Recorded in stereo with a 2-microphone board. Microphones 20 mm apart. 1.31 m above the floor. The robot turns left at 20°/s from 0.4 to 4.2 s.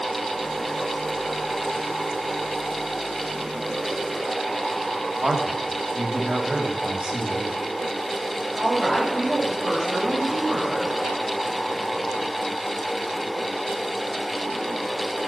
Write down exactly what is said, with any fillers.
Arthur, you get out early on Caesar. All right, we will first go to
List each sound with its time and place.
5.2 s a man speaking: 45° right (ahead or behind), 2.5 m
8.6 s a woman speaking: 25° right (ahead or behind), 7 m